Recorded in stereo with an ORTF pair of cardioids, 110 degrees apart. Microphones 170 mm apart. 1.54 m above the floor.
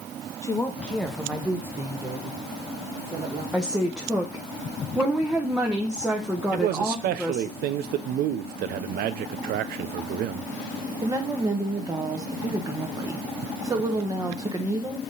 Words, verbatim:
She won't care for my boots being dirty. I say took. When we had money, Cypher got it, it off of us. It was especially things that moved that had a magic attraction for Grimm. The men were mending the dolls a bit aggressively, so little Nell took a needle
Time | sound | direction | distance
0.4 | a woman speaking | 20° left | 1.1 m
3.5 | a woman speaking | 5° right | 1.1 m
6.5 | a man speaking | 65° right | 0.7 m
11.0 | a woman speaking | 20° right | 1.5 m